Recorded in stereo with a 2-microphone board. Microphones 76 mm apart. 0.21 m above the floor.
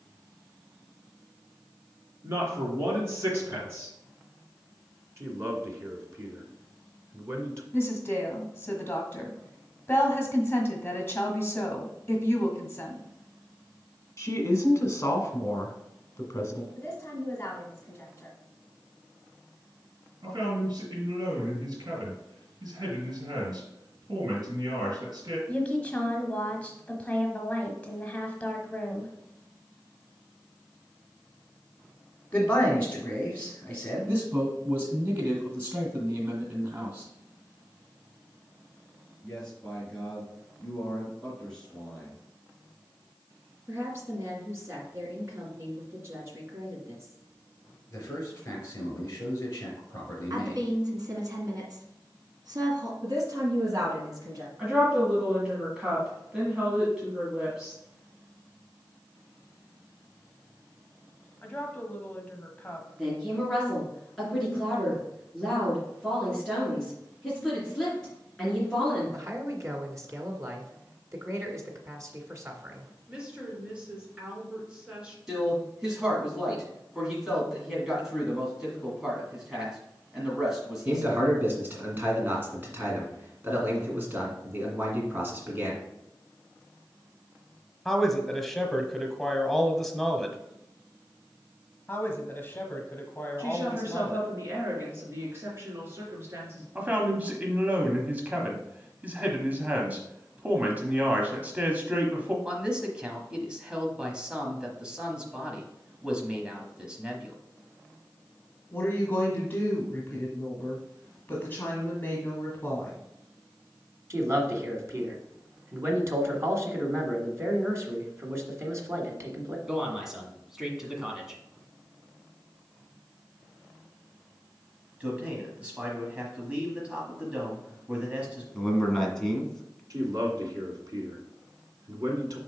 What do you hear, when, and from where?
2.2 s a man speaking: 30° right (ahead or behind), 2.5 m
5.2 s a man speaking: 40° right (ahead or behind), 1.6 m
7.7 s a woman speaking: 25° left (ahead or behind), 1.6 m
14.2 s a woman speaking: 40° left (ahead or behind), 1.5 m
16.8 s a woman speaking: 30° left (ahead or behind), 1.3 m
20.2 s a man speaking: 55° right (ahead or behind), 3.5 m
25.5 s a woman speaking: 20° left (ahead or behind), 1.1 m
32.3 s a man speaking: 25° left (ahead or behind), 1.4 m
34.1 s a man speaking: 30° right (ahead or behind), 2 m
39.2 s a man speaking: 10° left (ahead or behind), 3.5 m
43.7 s a woman speaking: 30° right (ahead or behind), 2.5 m
47.9 s a man speaking: 35° left (ahead or behind), 3.5 m
50.3 s a woman speaking: 60° right (ahead or behind), 1.9 m
53.0 s a woman speaking: 50° right (ahead or behind), 1.6 m
54.6 s a woman speaking: 10° right (ahead or behind), 1.8 m
61.4 s a woman speaking: 20° left (ahead or behind), 1.0 m
63.0 s a woman speaking: 10° left (ahead or behind), 3 m
69.1 s a man speaking: 45° right (ahead or behind), 1.7 m
73.1 s a woman speaking: 10° right (ahead or behind), 3 m
75.3 s a man speaking: 5° right (ahead or behind), 2 m
80.8 s a man speaking: 25° right (ahead or behind), 1.9 m
87.8 s a man speaking: centre (ahead or behind), 1.0 m
91.9 s a man speaking: 30° left (ahead or behind), 1.0 m
93.4 s a woman speaking: 30° right (ahead or behind), 2.5 m
96.8 s a man speaking: 20° right (ahead or behind), 1.0 m
102.5 s a man speaking: 10° right (ahead or behind), 1.0 m
108.7 s a woman speaking: 30° left (ahead or behind), 1.3 m
114.1 s a man speaking: 40° right (ahead or behind), 1.4 m
119.7 s a man speaking: 5° right (ahead or behind), 1.8 m
125.0 s a man speaking: 15° right (ahead or behind), 1.2 m
128.5 s a man speaking: 10° left (ahead or behind), 1.9 m
129.9 s a man speaking: 50° right (ahead or behind), 1.8 m